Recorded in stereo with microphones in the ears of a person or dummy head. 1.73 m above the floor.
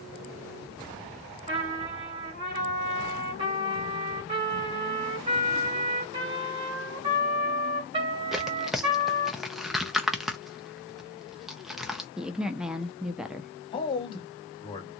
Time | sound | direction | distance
1.5 | a trumpet | 30° right (ahead or behind) | 1.8 m
8.3 | tearing paper | 5° right (ahead or behind) | 0.5 m
12.2 | a woman speaking | 5° right (ahead or behind) | 0.6 m
13.7 | a man speaking | 25° left (ahead or behind) | 1.1 m